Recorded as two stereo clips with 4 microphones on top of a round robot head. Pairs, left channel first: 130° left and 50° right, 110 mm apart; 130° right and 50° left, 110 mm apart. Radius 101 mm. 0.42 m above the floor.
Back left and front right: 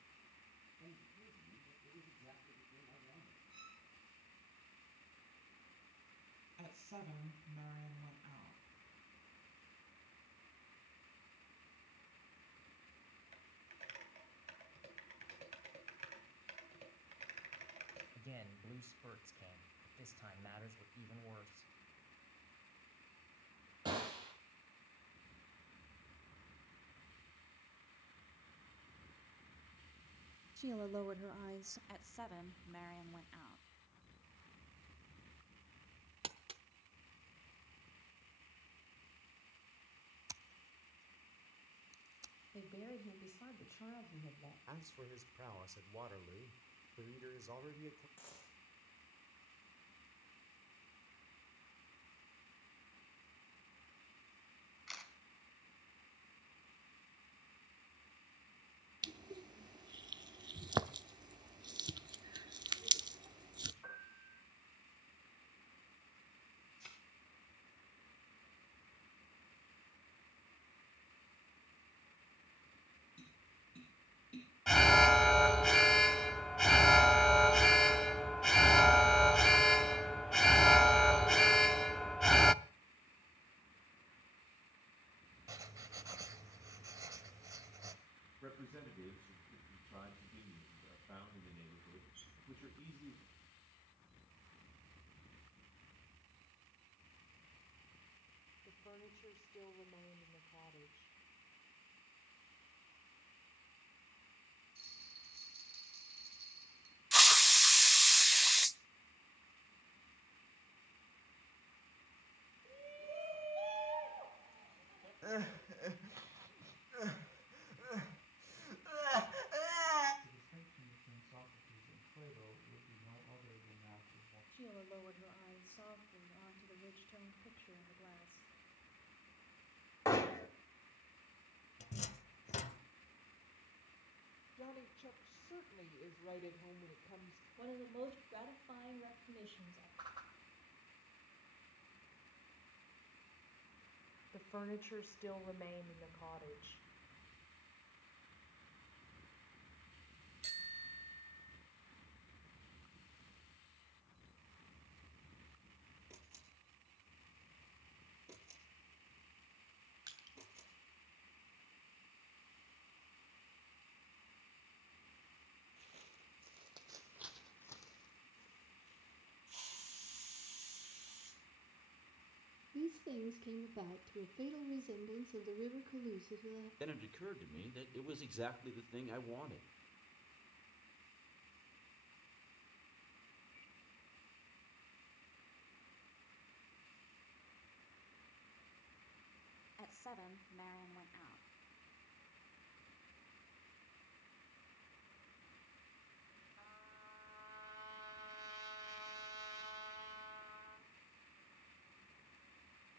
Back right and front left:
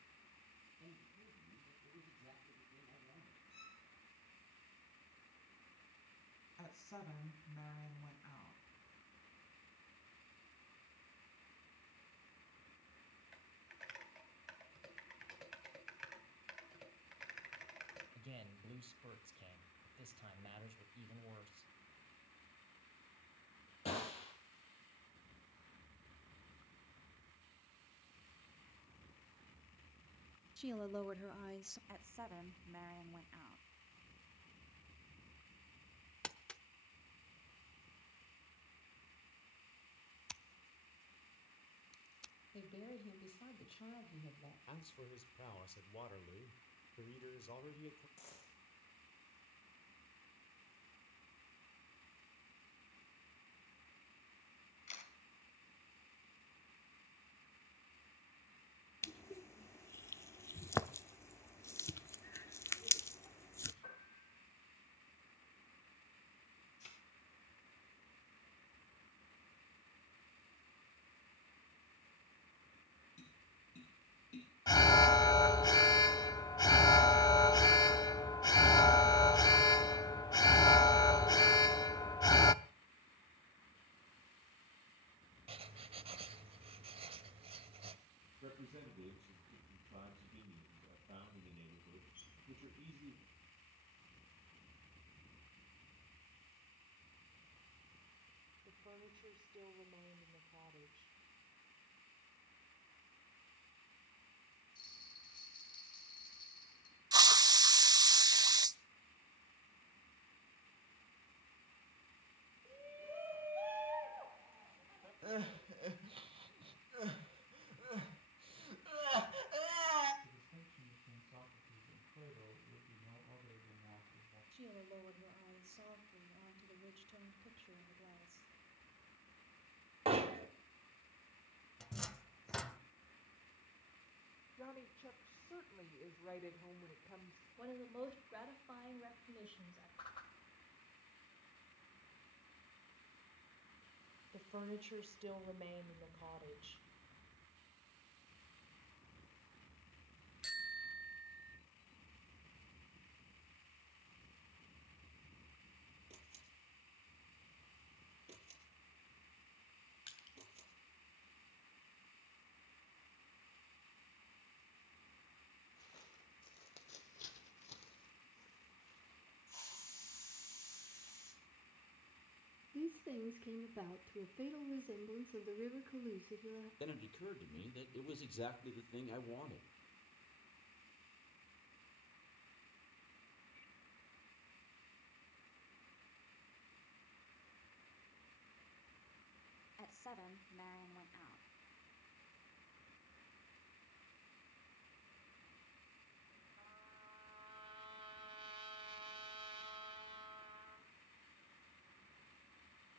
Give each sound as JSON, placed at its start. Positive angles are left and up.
{"t": 0.8, "sound": "a man speaking", "azimuth_deg": 15, "distance_m": 4.5}
{"t": 3.5, "sound": "a violin", "azimuth_deg": -95, "distance_m": 4.0}
{"t": 6.6, "sound": "a woman speaking", "azimuth_deg": -70, "distance_m": 5.0}
{"t": 13.3, "sound": "typing on a keyboard", "azimuth_deg": -40, "distance_m": 3.0}
{"t": 18.1, "sound": "a man speaking", "azimuth_deg": 20, "distance_m": 2.0}
{"t": 23.9, "sound": "a gunshot", "azimuth_deg": -100, "distance_m": 4.5}
{"t": 30.6, "sound": "a woman speaking", "azimuth_deg": -35, "distance_m": 0.8}
{"t": 31.9, "sound": "a woman speaking", "azimuth_deg": 45, "distance_m": 1.0}
{"t": 36.2, "sound": "crumpling", "azimuth_deg": -55, "distance_m": 0.9}
{"t": 40.3, "sound": "scissors", "azimuth_deg": -55, "distance_m": 0.6}
{"t": 42.5, "sound": "a woman speaking", "azimuth_deg": -165, "distance_m": 2.5}
{"t": 44.7, "sound": "a man speaking", "azimuth_deg": -105, "distance_m": 1.6}
{"t": 48.2, "sound": "a dropped coin", "azimuth_deg": -155, "distance_m": 8.0}
{"t": 54.9, "sound": "a camera shutter", "azimuth_deg": -140, "distance_m": 2.5}
{"t": 59.0, "sound": "crushing", "azimuth_deg": -75, "distance_m": 0.8}
{"t": 63.8, "sound": "a piano", "azimuth_deg": -120, "distance_m": 9.0}
{"t": 66.8, "sound": "a thud", "azimuth_deg": -145, "distance_m": 5.5}
{"t": 73.2, "sound": "tapping", "azimuth_deg": -150, "distance_m": 7.5}
{"t": 74.7, "sound": "an alarm", "azimuth_deg": -145, "distance_m": 0.8}
{"t": 85.5, "sound": "writing", "azimuth_deg": 15, "distance_m": 0.9}
{"t": 88.4, "sound": "a man speaking", "azimuth_deg": 20, "distance_m": 5.0}
{"t": 92.1, "sound": "cutlery clinking", "azimuth_deg": -85, "distance_m": 3.0}
{"t": 98.7, "sound": "a woman speaking", "azimuth_deg": 80, "distance_m": 1.5}
{"t": 104.8, "sound": "a bell", "azimuth_deg": -85, "distance_m": 3.5}
{"t": 107.1, "sound": "a hiss", "azimuth_deg": 40, "distance_m": 0.5}
{"t": 112.7, "sound": "a shout", "azimuth_deg": -25, "distance_m": 3.5}
{"t": 115.2, "sound": "crying", "azimuth_deg": 15, "distance_m": 1.7}
{"t": 120.2, "sound": "a man speaking", "azimuth_deg": 10, "distance_m": 4.0}
{"t": 124.5, "sound": "a woman speaking", "azimuth_deg": 60, "distance_m": 2.5}
{"t": 130.1, "sound": "hammering", "azimuth_deg": 70, "distance_m": 2.5}
{"t": 131.8, "sound": "a cupboard door", "azimuth_deg": 145, "distance_m": 0.8}
{"t": 134.6, "sound": "a woman speaking", "azimuth_deg": 155, "distance_m": 1.4}
{"t": 137.6, "sound": "a woman speaking", "azimuth_deg": -30, "distance_m": 2.5}
{"t": 140.0, "sound": "a whoosh", "azimuth_deg": -95, "distance_m": 2.5}
{"t": 144.3, "sound": "a woman speaking", "azimuth_deg": 65, "distance_m": 2.0}
{"t": 150.4, "sound": "a bicycle bell", "azimuth_deg": -35, "distance_m": 2.0}
{"t": 156.1, "sound": "a camera shutter", "azimuth_deg": 15, "distance_m": 6.0}
{"t": 160.1, "sound": "crushing", "azimuth_deg": -100, "distance_m": 3.0}
{"t": 165.8, "sound": "footsteps", "azimuth_deg": -75, "distance_m": 2.5}
{"t": 169.5, "sound": "a hiss", "azimuth_deg": -65, "distance_m": 7.0}
{"t": 172.7, "sound": "a woman speaking", "azimuth_deg": -20, "distance_m": 1.2}
{"t": 176.8, "sound": "a man speaking", "azimuth_deg": -130, "distance_m": 2.0}
{"t": 183.5, "sound": "a microwave", "azimuth_deg": -60, "distance_m": 2.5}
{"t": 189.8, "sound": "a woman speaking", "azimuth_deg": 180, "distance_m": 1.5}
{"t": 196.6, "sound": "a trumpet", "azimuth_deg": 5, "distance_m": 4.0}